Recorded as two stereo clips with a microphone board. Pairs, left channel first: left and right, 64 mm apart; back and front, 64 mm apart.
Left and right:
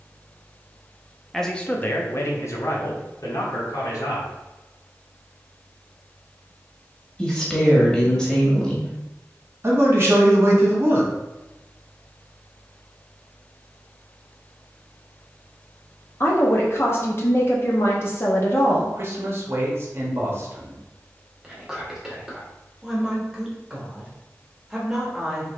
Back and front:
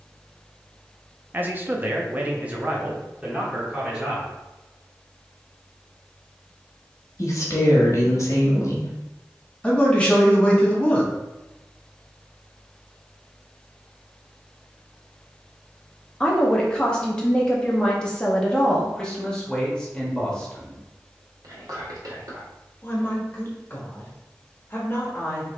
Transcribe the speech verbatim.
As he stood there, waiting his arrival, the knocker caught his eye. He stared insanely. "I'm going to show you the way through the wood." "I know what it cost you to make up your mind to sell it at all." Christmas waits in Boston. Candy crack, candy crack. Why, my good God, have not I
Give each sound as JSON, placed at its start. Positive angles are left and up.
{"t": 1.3, "sound": "a man speaking", "azimuth_deg": 5, "distance_m": 0.6}
{"t": 7.2, "sound": "a woman speaking", "azimuth_deg": 165, "distance_m": 1.5}
{"t": 9.6, "sound": "a man speaking", "azimuth_deg": -115, "distance_m": 1.4}
{"t": 16.2, "sound": "a woman speaking", "azimuth_deg": 110, "distance_m": 0.7}
{"t": 18.9, "sound": "a man speaking", "azimuth_deg": -105, "distance_m": 1.2}
{"t": 21.4, "sound": "whispering", "azimuth_deg": -5, "distance_m": 1.6}
{"t": 22.8, "sound": "a woman speaking", "azimuth_deg": -165, "distance_m": 1.2}